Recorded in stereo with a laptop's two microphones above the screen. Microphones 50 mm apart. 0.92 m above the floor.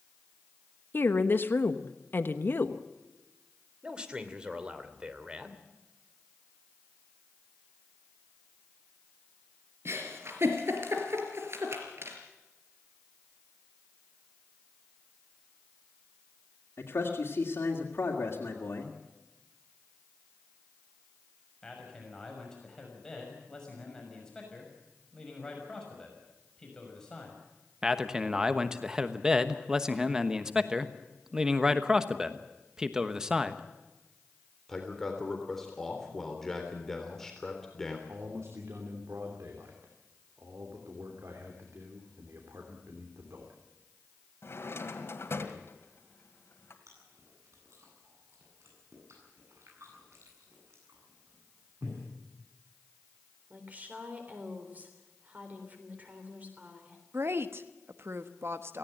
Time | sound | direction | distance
0.9 | a woman speaking | 45° left (ahead or behind) | 1.1 m
3.8 | a man speaking | 15° right (ahead or behind) | 2.5 m
9.8 | a giggle | 55° right (ahead or behind) | 4 m
16.8 | a man speaking | 50° left (ahead or behind) | 2.5 m
21.6 | a man speaking | 15° left (ahead or behind) | 6 m
27.8 | a man speaking | 15° right (ahead or behind) | 1.1 m
34.7 | a man speaking | 10° left (ahead or behind) | 3.5 m
38.1 | a man speaking | 70° right (ahead or behind) | 3 m
44.4 | a drawer | 55° left (ahead or behind) | 2.0 m
46.9 | chewing | 70° right (ahead or behind) | 9 m
53.5 | a woman speaking | 35° right (ahead or behind) | 3.5 m
57.1 | a woman speaking | 55° right (ahead or behind) | 1.2 m